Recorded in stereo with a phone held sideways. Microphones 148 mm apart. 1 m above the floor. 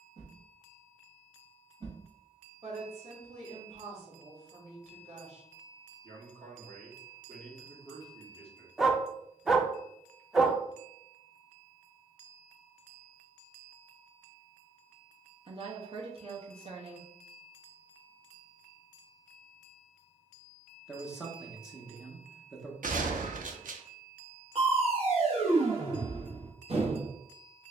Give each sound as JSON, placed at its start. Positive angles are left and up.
{"t": 0.2, "sound": "a whoosh", "side_deg": -40, "distance_m": 1.3}
{"t": 2.6, "sound": "a woman speaking", "side_deg": -45, "distance_m": 1.9}
{"t": 6.0, "sound": "a man speaking", "side_deg": -80, "distance_m": 1.9}
{"t": 8.8, "sound": "a dog barking", "side_deg": 0, "distance_m": 0.6}
{"t": 15.5, "sound": "a woman speaking", "side_deg": -40, "distance_m": 1.1}
{"t": 20.9, "sound": "a man speaking", "side_deg": -5, "distance_m": 1.0}
{"t": 22.8, "sound": "a gunshot", "side_deg": -60, "distance_m": 0.7}
{"t": 24.6, "sound": "crushing", "side_deg": -40, "distance_m": 1.1}